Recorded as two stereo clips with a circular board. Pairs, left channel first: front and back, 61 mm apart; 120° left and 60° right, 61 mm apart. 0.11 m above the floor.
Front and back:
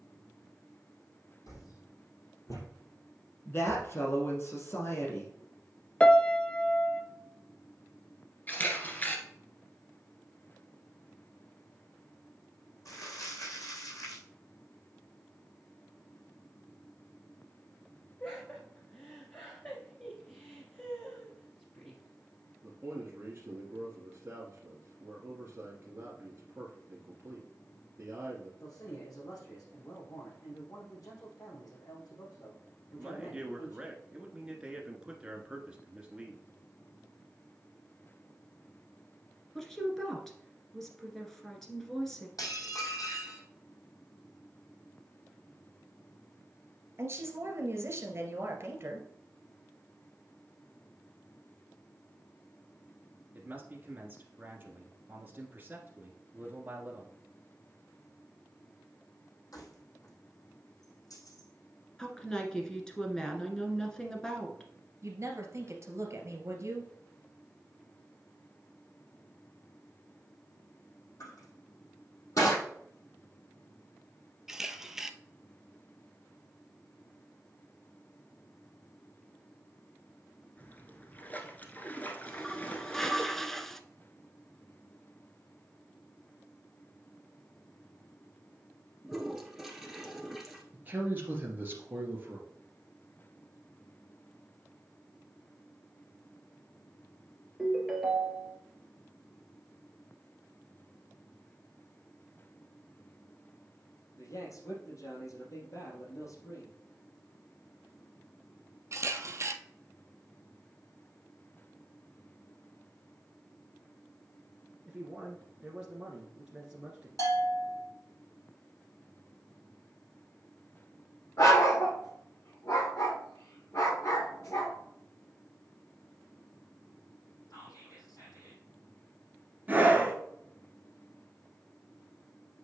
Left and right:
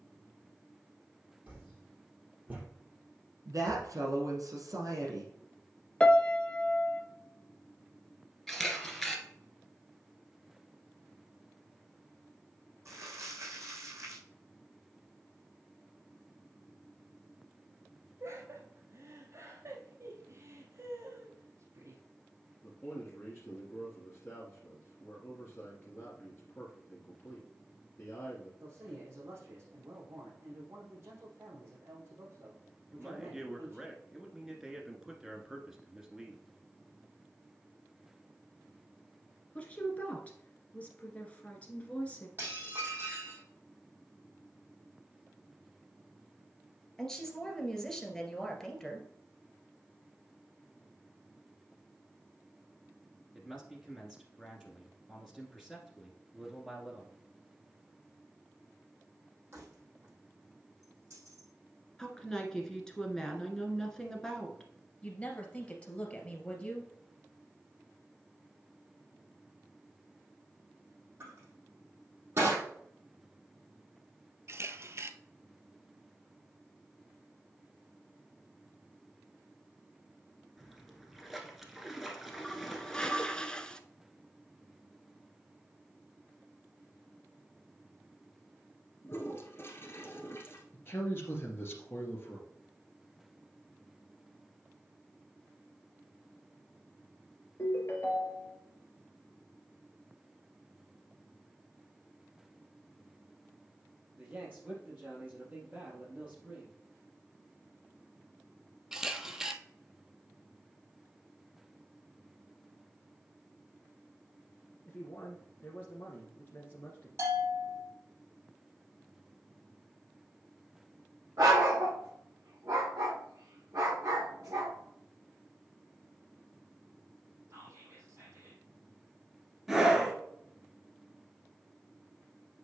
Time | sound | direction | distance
1.5 | a whoosh | straight ahead | 3 m
3.5 | a woman speaking | 45° right | 4 m
6.0 | a piano | 60° left | 0.5 m
8.5 | a camera shutter | 35° left | 1.6 m
12.8 | crumpling | 25° right | 3 m
18.2 | laughter | 45° right | 1.5 m
22.6 | a man speaking | 150° left | 2 m
28.6 | a man speaking | 10° right | 5 m
32.9 | a man speaking | 130° right | 1.2 m
39.5 | a woman speaking | 80° left | 1.3 m
42.4 | dishes clattering | 10° right | 3.5 m
47.0 | a woman speaking | 165° right | 1.7 m
53.3 | a man speaking | 165° right | 1.3 m
59.5 | keys jangling | 20° right | 3.5 m
62.0 | a woman speaking | 55° left | 1.3 m
65.0 | a woman speaking | straight behind | 2 m
71.2 | crushing | 15° right | 4.5 m
74.5 | a camera shutter | 95° right | 0.6 m
80.6 | a splash | 25° left | 0.9 m
82.3 | a toilet flushing | 75° left | 0.5 m
89.0 | a toilet flushing | 95° left | 1.3 m
90.7 | a man speaking | 140° left | 2 m
97.6 | a ringtone | 95° left | 1.8 m
104.1 | a man speaking | 5° right | 2.5 m
108.9 | a camera shutter | 145° right | 0.8 m
114.8 | a man speaking | 115° left | 1.7 m
117.2 | a bell | 20° right | 3.5 m
121.4 | a dog barking | 30° right | 4.5 m
127.5 | whispering | 20° right | 3.5 m
129.7 | a scream | 140° right | 1.8 m